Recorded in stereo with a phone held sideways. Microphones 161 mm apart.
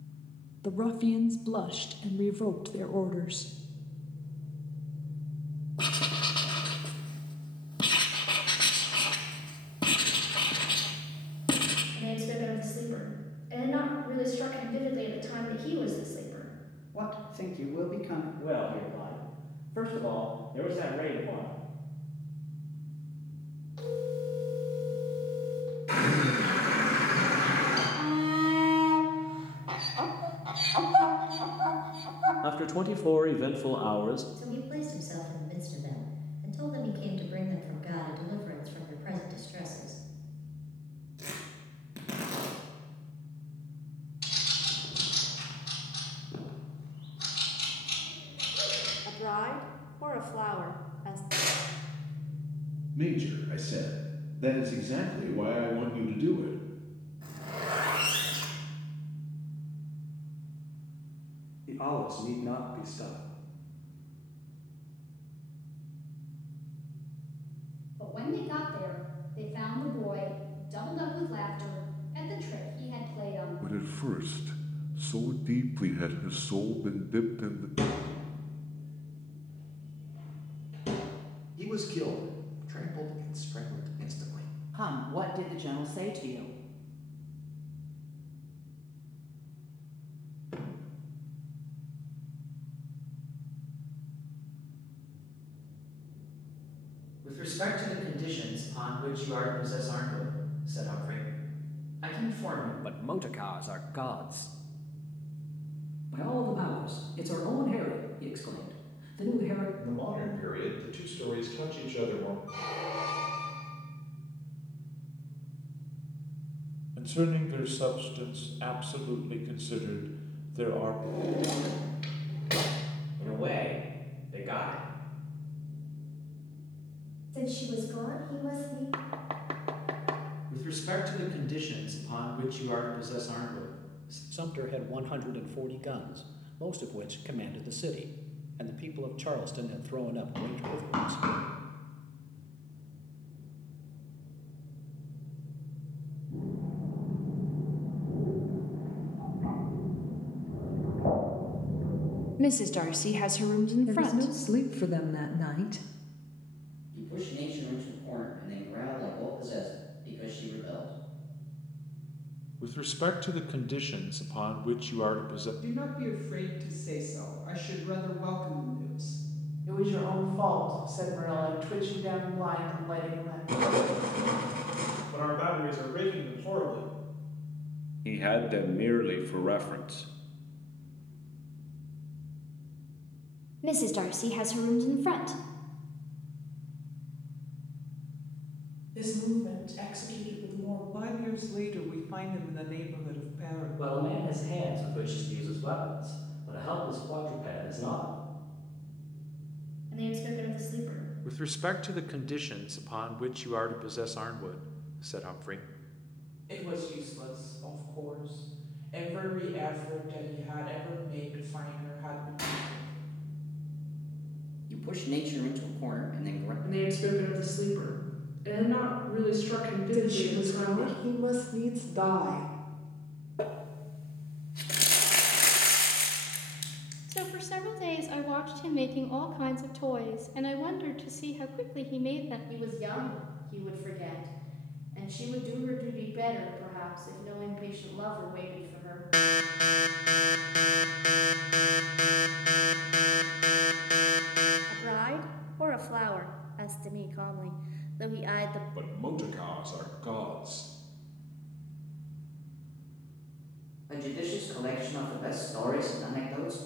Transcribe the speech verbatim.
The ruffians blushed and revoked their orders. And they spoke of the sleeper. It had not really struck him vividly at the time that he was the sleeper. What, think you, will become? Well, he replied. First of all, there was that raid upon him. After twenty-four eventful hours, so he placed himself in the midst of them, and told them he came to bring them from God a deliverance from their present distresses. A bride or a flower? asked Major, I said, that is exactly why I want you to do it. The olives need not be stopped. But when they got there, they found the boy doubled up with laughter at the trick he had played on them. But at first, so deeply had his soul been dipped in the... He was killed, trampled and strangled instantly. Come, what did the general say to you? With respect to the conditions upon which you are to possess Arnwood, said Humphrey, I can inform you. But Motokars are gods. By all the powers, it's our own Harry, he exclaimed. The new Harry. In the modern period, the two stories touch each other more. Concerning their substance, absolutely considered, there are. In a way, they got it. Since she was gone, he must be. With respect to the conditions upon which you are to possess Arnwood, Sumter had one hundred forty guns, most of which commanded the city, and the people of Charleston had thrown up great earthworks. Missus Darcy has her rooms in there front. There was no sleep for them that night. You push an ancient room to a corner and then growl like all possessed because she rebelled. With respect to the conditions upon which you are to possess... Do not be afraid to say so. I should rather welcome the news. It was your own fault, said Marilla, twitching down the blind and lighting a lamp. But our batteries are raking them horribly. He had them merely for reference. Missus Darcy has her rooms in front. This movement, executed with more. Five years later, we find him in the neighborhood of Paris. Well, a man has hands with which to use his weapons, but a helpless quadruped is not. And they had spoken of the sleeper. With respect to the conditions upon which you are to possess Arnwood, said Humphrey. It was useless, of course. Every effort that he had ever made to find her had been. You push nature into a corner and then. And they had spoken of the sleeper. It had not really struck him vividly. She was right. He must needs die. So for several days I watched him making all kinds of toys, and I wondered to see how quickly he made them. He was young, he would forget, and she would do her duty better, perhaps, if no impatient lover waited for her. A bride or a flower? Asked Denis calmly, though he eyed the... But Motokars are gods. A judicious collection of the best stories and anecdotes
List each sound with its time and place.
0.6 s a woman speaking: 35° left (ahead or behind), 0.7 m
5.8 s writing: 30° left (ahead or behind), 0.7 m
11.9 s a woman speaking: 65° left (ahead or behind), 4 m
16.9 s a man speaking: 70° left (ahead or behind), 2.5 m
18.4 s a man speaking: 65° left (ahead or behind), 1.5 m
23.8 s a phone ringing: 25° left (ahead or behind), 4.5 m
25.9 s a bird: 85° left, 2.5 m
28.0 s a shout: 35° right (ahead or behind), 1.0 m
32.4 s a man speaking: 20° left (ahead or behind), 0.6 m
34.4 s a woman speaking: 75° right (ahead or behind), 2.5 m
41.2 s tearing paper: 20° right (ahead or behind), 3 m
44.2 s a bird: 80° left, 2.0 m
49.0 s a woman speaking: 55° left (ahead or behind), 0.9 m
51.3 s dishes clattering: 65° right (ahead or behind), 1.3 m
53.0 s a man speaking: 45° right (ahead or behind), 1.0 m
57.2 s a zipper: 30° right (ahead or behind), 1.5 m
61.7 s a man speaking: 70° left (ahead or behind), 1.1 m
68.0 s a woman speaking: 80° left, 3 m
73.6 s a man speaking: 10° right (ahead or behind), 0.6 m
77.8 s a thud: 45° left (ahead or behind), 2.5 m
81.6 s a man speaking: 20° left (ahead or behind), 2.5 m
84.7 s a woman speaking: 25° right (ahead or behind), 0.9 m
90.5 s a thud: 5° left (ahead or behind), 1.6 m
97.2 s a man speaking: 15° right (ahead or behind), 4 m
102.8 s a man speaking: 10° left (ahead or behind), 0.6 m
106.1 s a man speaking: 65° left (ahead or behind), 1.7 m
109.8 s a man speaking: 80° left, 4.5 m
112.5 s a squeak: 35° left (ahead or behind), 1.8 m
117.0 s a man speaking: 45° right (ahead or behind), 0.9 m
121.0 s a drawer: 70° left (ahead or behind), 2.0 m
123.2 s a man speaking: 25° right (ahead or behind), 4 m
127.3 s a woman speaking: 30° left (ahead or behind), 5 m
128.9 s knocking: 40° right (ahead or behind), 0.5 m
130.5 s a man speaking: 70° left (ahead or behind), 2.5 m
134.3 s a man speaking: 50° right (ahead or behind), 0.8 m
140.3 s knocking: 40° left (ahead or behind), 4 m
146.3 s breathing: 75° left (ahead or behind), 4.5 m
152.4 s a woman speaking: 55° left (ahead or behind), 0.6 m
153.9 s a woman speaking: 70° left (ahead or behind), 0.6 m
156.9 s a man speaking: 80° left, 4.5 m
162.6 s a man speaking: 35° left (ahead or behind), 0.7 m
165.6 s a woman speaking: 50° left (ahead or behind), 1.6 m
169.7 s a woman speaking: 10° right (ahead or behind), 4.5 m
173.5 s writing: 65° right (ahead or behind), 1.4 m
175.1 s a man speaking: 60° left (ahead or behind), 3.5 m
178.1 s a man speaking: 75° left (ahead or behind), 0.7 m
183.6 s a woman speaking: 40° left (ahead or behind), 0.9 m
188.9 s a woman speaking: 65° left (ahead or behind), 4.5 m
190.9 s a woman speaking: 10° left (ahead or behind), 2.0 m
193.8 s a man speaking: 45° left (ahead or behind), 3.5 m
199.9 s a woman speaking: 45° right (ahead or behind), 2 m
201.2 s a man speaking: centre (ahead or behind), 0.6 m
206.5 s a woman speaking: centre (ahead or behind), 4.5 m
212.4 s a gunshot: 70° left (ahead or behind), 2 m
214.7 s a man speaking: 65° left (ahead or behind), 1.3 m
216.6 s a woman speaking: 80° left, 3 m
219.9 s a woman speaking: 50° right (ahead or behind), 1.8 m
223.4 s crumpling: 70° left (ahead or behind), 1.1 m
227.1 s a woman speaking: 40° left (ahead or behind), 0.7 m
232.5 s a woman speaking: 65° right (ahead or behind), 1.5 m
239.1 s an alarm: 55° left (ahead or behind), 0.7 m
244.7 s a woman speaking: 70° right (ahead or behind), 0.5 m
248.8 s a man speaking: 35° right (ahead or behind), 1.4 m
253.9 s a man speaking: 20° left (ahead or behind), 3.5 m